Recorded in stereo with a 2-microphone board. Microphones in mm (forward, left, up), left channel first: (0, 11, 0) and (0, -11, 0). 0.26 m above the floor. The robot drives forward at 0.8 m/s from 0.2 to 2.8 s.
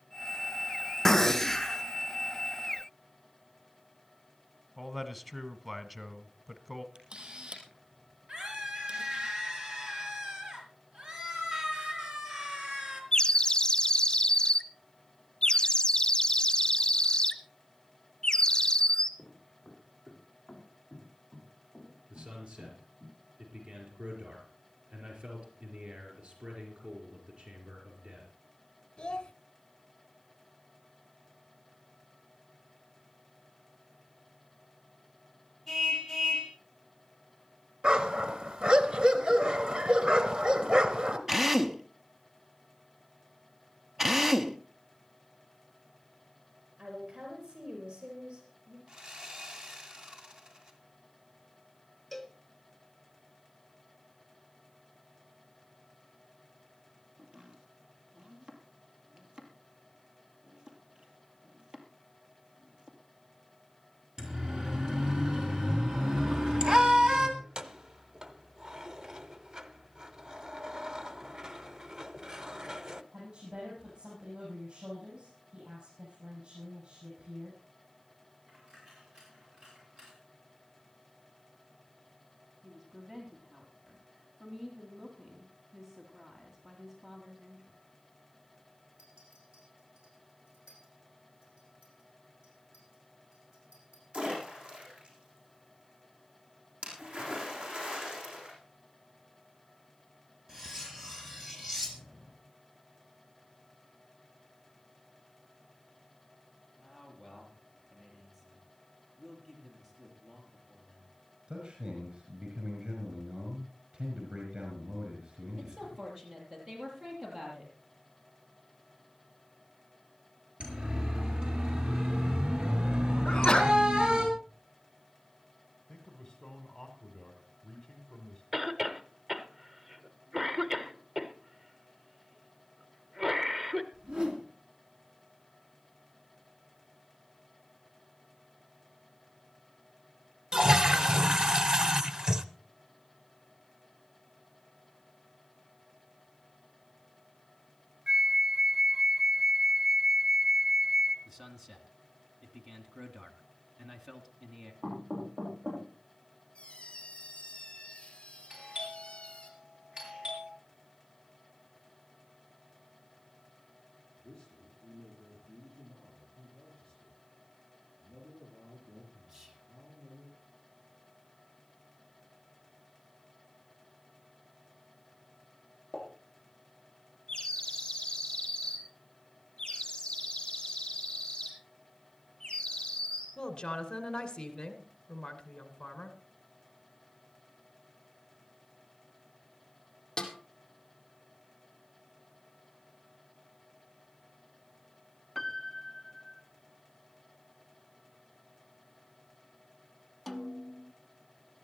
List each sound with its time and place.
1.1 s a gunshot: 15° left (ahead or behind), 0.7 m; by 1.8 s 10° left (ahead or behind), 1.3 m
4.8 s a man speaking: 5° right (ahead or behind), 1.2 m
7.0 s a camera shutter: 45° right (ahead or behind), 3.5 m
8.3 s a scream: 65° right (ahead or behind), 5.5 m
13.1 s a bird: 35° left (ahead or behind), 0.8 m
19.2 s footsteps: 35° left (ahead or behind), 1.7 m; by 23.1 s 10° right (ahead or behind), 5.5 m
22.1 s a man speaking: 75° right (ahead or behind), 4 m
29.0 s a child speaking: 40° left (ahead or behind), 0.8 m
35.7 s a car horn: 5° right (ahead or behind), 8 m
37.8 s a dog barking: 50° right (ahead or behind), 1.3 m
41.3 s a drill: 20° right (ahead or behind), 0.9 m
46.8 s a woman speaking: 70° right (ahead or behind), 5 m
48.9 s sawing: 45° right (ahead or behind), 2 m
52.1 s a cowbell: 5° right (ahead or behind), 1.0 m
57.2 s chopping: 50° right (ahead or behind), 2.5 m
64.2 s a siren: 45° right (ahead or behind), 4.5 m; by 67.3 s 50° right (ahead or behind), 3 m
67.4 s keys jangling: 35° right (ahead or behind), 0.8 m
73.1 s a woman speaking: 65° right (ahead or behind), 7 m
78.5 s a dropped coin: 50° right (ahead or behind), 7 m
82.6 s a woman speaking: 25° right (ahead or behind), 2 m
89.0 s a clink: 70° right (ahead or behind), 9 m
94.1 s a splash: 75° right (ahead or behind), 7 m
100.5 s cutlery clinking: 25° right (ahead or behind), 3 m
106.8 s a man speaking: 15° right (ahead or behind), 6.5 m
111.5 s a man speaking: 60° right (ahead or behind), 4.5 m
115.6 s a woman speaking: 40° right (ahead or behind), 7.5 m
120.6 s a siren: 65° right (ahead or behind), 6 m; by 124.2 s 55° right (ahead or behind), 6 m
123.2 s a sneeze: 45° left (ahead or behind), 1.4 m
125.9 s a man speaking: 15° left (ahead or behind), 2 m
128.5 s a cough: 20° right (ahead or behind), 1.2 m
133.9 s a whoosh: 60° right (ahead or behind), 3 m
140.5 s a toilet flushing: 35° right (ahead or behind), 0.7 m
148.1 s a flute: 40° right (ahead or behind), 1.5 m
151.2 s a man speaking: 20° right (ahead or behind), 2 m
154.8 s knocking: 60° right (ahead or behind), 9 m
156.6 s a squeak: 50° left (ahead or behind), 3.5 m
158.5 s a doorbell: 55° right (ahead or behind), 7 m
164.2 s a man speaking: 10° right (ahead or behind), 6 m
169.3 s whispering: 35° right (ahead or behind), 2 m
175.9 s a pop: 15° right (ahead or behind), 8 m
177.3 s a bird: 30° left (ahead or behind), 7 m
183.4 s a woman speaking: 30° left (ahead or behind), 2 m
190.2 s a snare drum: 20° left (ahead or behind), 2 m
195.3 s a piano: 5° right (ahead or behind), 0.8 m
200.3 s a snare drum: 5° right (ahead or behind), 0.9 m